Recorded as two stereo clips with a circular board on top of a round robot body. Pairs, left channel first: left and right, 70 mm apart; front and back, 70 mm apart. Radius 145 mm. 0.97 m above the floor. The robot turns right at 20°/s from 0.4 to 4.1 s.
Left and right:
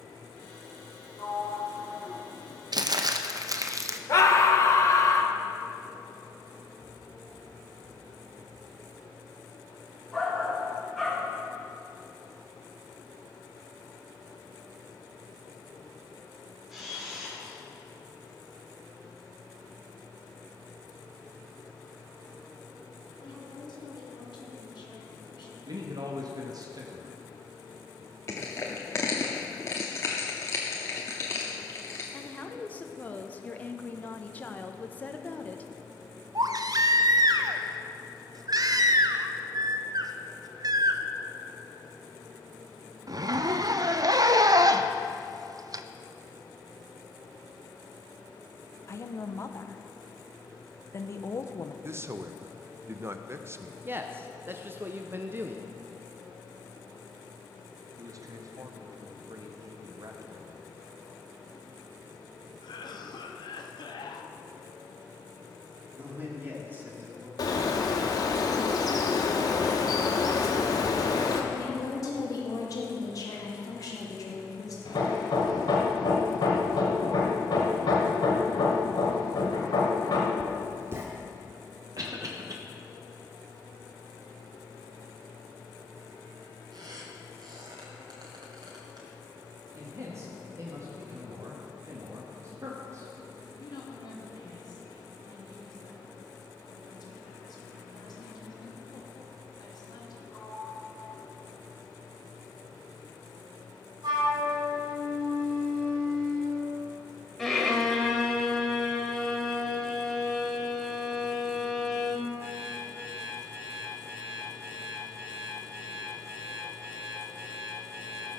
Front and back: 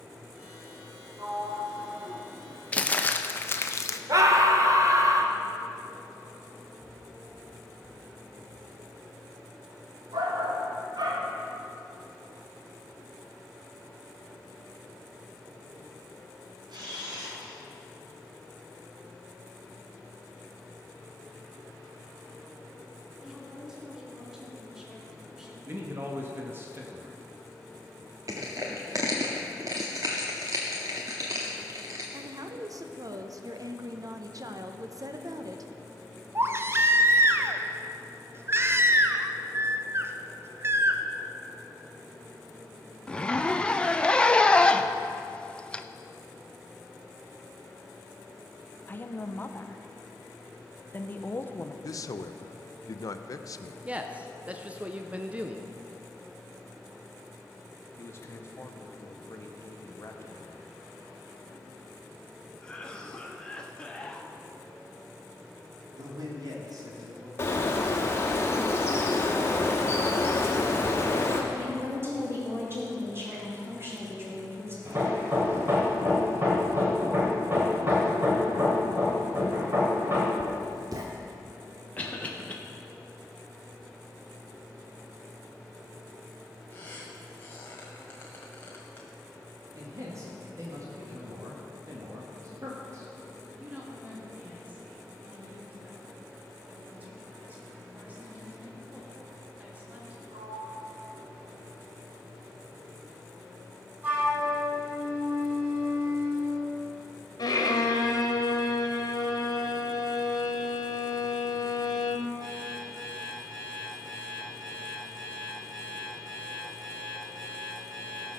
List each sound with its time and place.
1.2 s a sliding door: 135° left, 1.2 m; by 2.6 s 160° left, 1.2 m
2.7 s crumpling: 70° right, 0.8 m; by 4.0 s 45° right, 0.8 m
4.1 s a scream: 140° left, 1.3 m
6.8 s footsteps: 110° right, 4 m; by 8.6 s 125° right, 5 m
10.1 s a shout: straight behind, 1.5 m
16.7 s a camera shutter: 175° right, 3.5 m
23.2 s a woman speaking: 100° left, 4 m
25.6 s a man speaking: 120° right, 1.2 m
28.3 s crushing: 140° left, 0.5 m
32.1 s a woman speaking: 155° left, 1.0 m
36.4 s a baby crying: 125° right, 0.5 m
43.1 s a zipper: 75° right, 0.7 m
48.9 s a woman speaking: 55° left, 0.9 m
51.8 s a man speaking: 35° right, 0.6 m
53.9 s a man speaking: 120° right, 0.9 m
58.0 s a man speaking: 50° right, 1.5 m
62.6 s a cough: 80° left, 1.4 m
65.9 s a man speaking: 150° right, 2.5 m
67.4 s a bird: 60° left, 1.2 m
71.5 s a woman speaking: 130° left, 2.5 m
74.8 s hammering: 120° left, 1.4 m
80.4 s writing: 145° right, 0.7 m
82.0 s a cough: 70° right, 1.5 m
86.7 s a squeak: 60° right, 1.5 m
89.8 s a man speaking: 135° right, 1.8 m
93.6 s a woman speaking: 115° left, 3 m
100.3 s a sliding door: 155° left, 0.9 m
104.0 s a flute: 115° right, 3 m
107.4 s a violin: straight ahead, 1.8 m
112.4 s an alarm clock: 150° right, 4 m